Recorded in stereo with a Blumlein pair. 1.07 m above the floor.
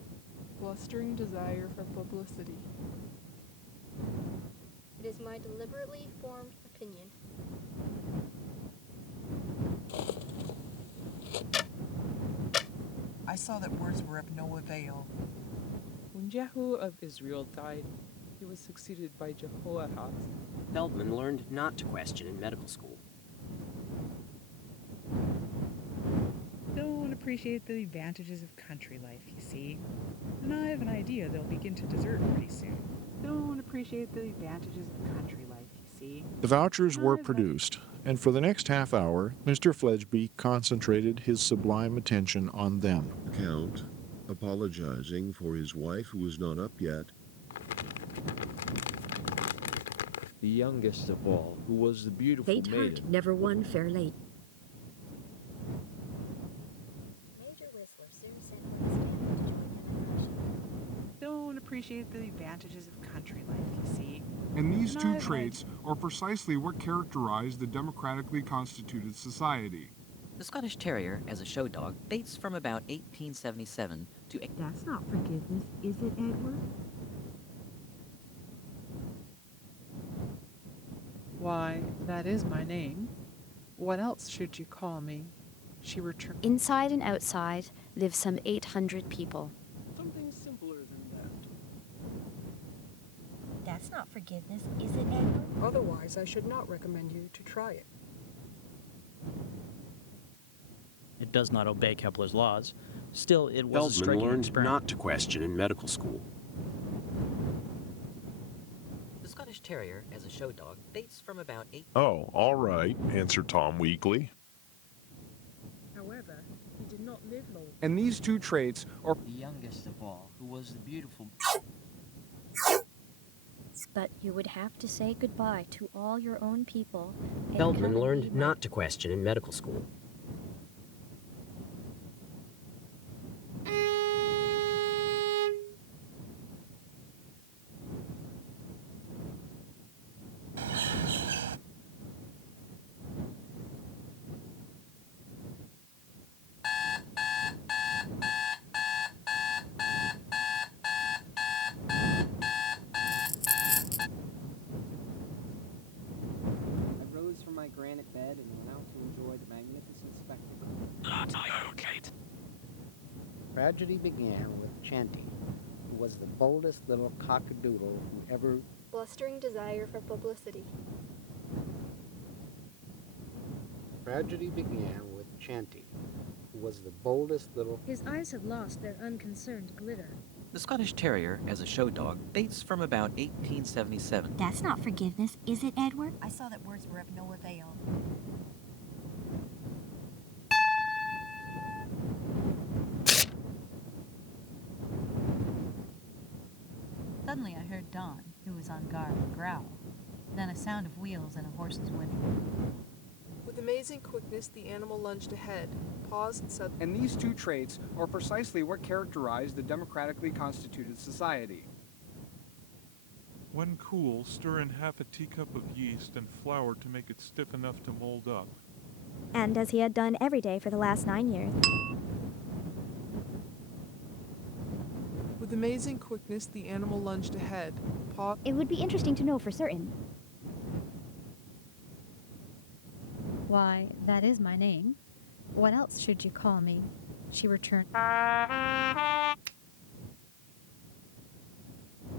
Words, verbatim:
blustering desire for publicity. It is my deliberately formed opinion. I saw that words were of no avail. When Jehu of Israel died, he was succeeded by Jehoahaz. Feldman learned not to question in medical school. Don't appreciate the advantages of country life, you see. And I have an idea they'll begin to desert pretty soon. Don't appreciate the advantages of country life, you see. The vouchers were produced, and for the next half hour, Mister Fledgeby concentrated his sublime attention on them. Count, apologizing for his wife who was not up yet. The youngest of all, who was the beautiful Faint maiden. Heart never won fair lady. Major Whistler soon sent his family to join them. Don't appreciate the advantages of country life, you see. And these two traits are precisely what characterize the democratically constituted society. The Scottish Terrier, as a show dog, dates from about eighteen seventy-seven to... That's not forgiveness, is it, Edward? Why, that is my name. What else should you call me? She returned. Inside and outside live some eight hundred people. Something simpler than that. That's not forgiveness, is it, Edward? Otherwise, I should not recommend you to try it. It does not obey Kepler's laws. Still, it was Feldman a striking learned experiment. Not to question in medical school. The Scottish Terrier, as a show dog, dates from about eight... Oh, all right, answered Tom weakly. However, he did not live long. And these two traits are... The youngest of all, who was the beautiful... But you would have to say goodbye to all your own people. Feldman learned not to question in medical school. My granite bed and went out to enjoy the magnificent spectacle. Not Kate. Tragedy began with Chanty, who was the boldest little cockadoodle who ever... Blustering desire for publicity. Tragedy began with Chanty, who was the boldest little... His eyes had lost their unconcerned glitter. The Scottish Terrier, as a show dog, dates from about eighteen seventy-seven. That's not forgiveness, is it, Edward? I saw that words were of no avail. Suddenly I heard Don, who was on guard, growl. Then a sound of wheels and a horse's whinny. With amazing quickness, the animal lunged ahead, paused suddenly. And these two traits are precisely what characterize the democratically constituted society. When cool, stir in half a teacup of yeast and flour to make it stiff enough to mold up. And as he had done every day for the last nine years. With amazing quickness, the animal lunged ahead, paused. It would be interesting to know for certain. Why, that is my name. What else should you call me? She returned.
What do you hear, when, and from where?
0.6 s a woman speaking: 45° left
5.0 s a woman speaking: 5° left
9.9 s cutlery clinking: 55° left
11.5 s ticking: 25° left
13.3 s a woman speaking: 45° left
16.1 s a woman speaking: 30° left
20.7 s a man speaking: 35° left
26.8 s a woman speaking: 30° left
33.2 s a woman speaking: 10° right
36.4 s a man speaking: 30° right
43.3 s a man speaking: 20° right
47.5 s crumpling: 60° left
50.4 s a man speaking: 60° left
52.5 s a woman speaking: 45° right
57.4 s a woman speaking: 70° left
61.2 s a woman speaking: 15° right
64.6 s a man speaking: 20° right
70.4 s a man speaking: 15° left
74.6 s a woman speaking: 20° left
81.4 s a woman speaking: straight ahead
86.4 s a woman speaking: 25° left
90.0 s a woman speaking: 60° left
93.7 s a woman speaking: 45° right
95.6 s a woman speaking: 55° left
101.2 s a man speaking: 60° left
103.7 s a man speaking: 5° left
109.2 s a man speaking: 30° left
112.0 s a man speaking: 45° left
116.0 s a man speaking: 40° left
117.8 s a man speaking: 20° right
119.2 s a man speaking: 20° left
121.4 s tape being pulled: 20° right
124.0 s a woman speaking: 55° right
127.6 s a man speaking: 25° left
133.7 s a violin: 55° right
140.6 s a bird: 65° right
146.6 s an alarm clock: 25° left
153.1 s a dropped coin: 10° left
157.0 s a man speaking: 65° right
161.0 s whispering: 50° left
163.6 s a man speaking: 65° left
168.9 s a woman speaking: 30° right
174.1 s a man speaking: 30° right
177.9 s a woman speaking: 25° left
180.5 s a man speaking: 45° right
184.4 s a woman speaking: 25° right
186.2 s a woman speaking: 40° right
190.5 s a piano: 10° left
193.1 s tearing paper: 15° left
197.3 s a woman speaking: 5° left
203.5 s a woman speaking: 40° left
206.8 s a man speaking: 45° left
213.5 s a man speaking: 60° right
219.3 s a woman speaking: 30° left
221.6 s a bell: 25° right
225.4 s a woman speaking: 5° right
228.4 s a woman speaking: 10° left
233.5 s a woman speaking: 70° left
237.9 s a trumpet: 40° left
239.4 s a finger snap: 65° right